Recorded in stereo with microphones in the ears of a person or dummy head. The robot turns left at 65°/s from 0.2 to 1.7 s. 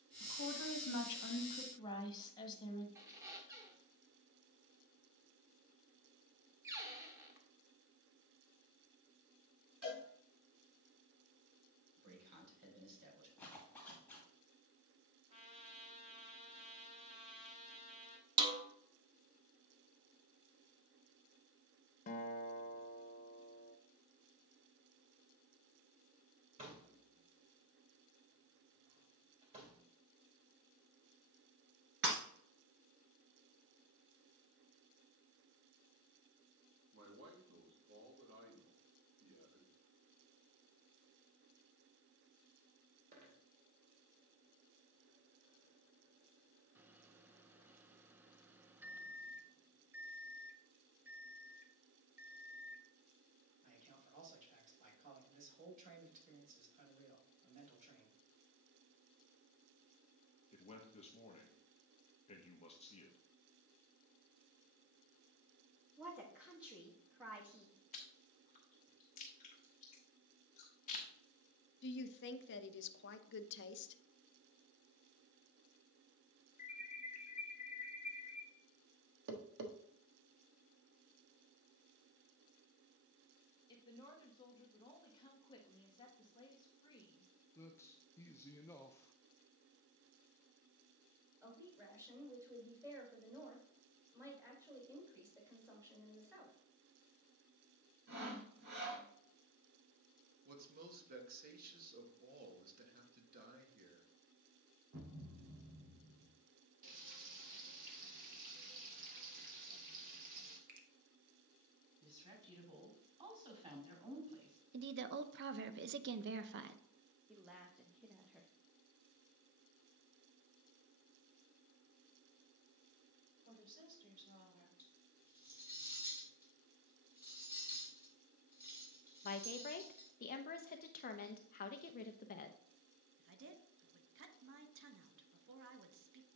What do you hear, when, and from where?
0.2 s a woman speaking: 125° left, 1.5 m; by 2.9 s 25° left, 1.5 m
3.0 s a squeak: 15° right (ahead or behind), 1.3 m
9.8 s a cowbell: 5° right (ahead or behind), 4 m
12.0 s a man speaking: 55° right (ahead or behind), 4 m
13.4 s a zipper: 5° left (ahead or behind), 2.5 m
15.3 s a trumpet: 35° right (ahead or behind), 1.4 m
18.4 s a snare drum: 25° right (ahead or behind), 1.2 m
22.1 s a guitar: 40° left (ahead or behind), 1.1 m
26.6 s a thud: 35° right (ahead or behind), 3 m
32.0 s breaking glass: 60° right (ahead or behind), 2.0 m
36.9 s a man speaking: 65° right (ahead or behind), 1.9 m
43.1 s a dropped coin: 40° right (ahead or behind), 2.0 m
46.8 s a microwave: 10° right (ahead or behind), 0.5 m
53.6 s a man speaking: 40° right (ahead or behind), 3.5 m
60.5 s a man speaking: 30° left (ahead or behind), 1.2 m
66.0 s a woman speaking: 5° right (ahead or behind), 1.5 m
67.9 s chewing: 40° left (ahead or behind), 1.2 m
71.8 s a woman speaking: 60° left (ahead or behind), 0.8 m
76.6 s an alarm: 10° right (ahead or behind), 2 m
79.3 s tapping: 65° right (ahead or behind), 1.3 m
83.7 s a woman speaking: 20° left (ahead or behind), 1.6 m
87.5 s a man speaking: 10° left (ahead or behind), 0.5 m
91.4 s a woman speaking: 15° right (ahead or behind), 3.5 m
98.1 s sawing: 60° right (ahead or behind), 2.5 m
100.5 s a man speaking: 50° right (ahead or behind), 1.8 m
104.9 s a thud: 55° right (ahead or behind), 1.4 m
106.8 s frying: 45° right (ahead or behind), 3.5 m
110.7 s a finger snap: 50° right (ahead or behind), 1.3 m
112.0 s a woman speaking: 25° right (ahead or behind), 3.5 m
114.7 s a woman speaking: 60° right (ahead or behind), 0.7 m
117.3 s a woman speaking: 5° right (ahead or behind), 0.7 m
123.5 s a woman speaking: 45° right (ahead or behind), 3.5 m
124.8 s cutlery clinking: 10° right (ahead or behind), 2.5 m
129.2 s a woman speaking: 45° left (ahead or behind), 0.7 m
133.2 s a woman speaking: 65° right (ahead or behind), 1.0 m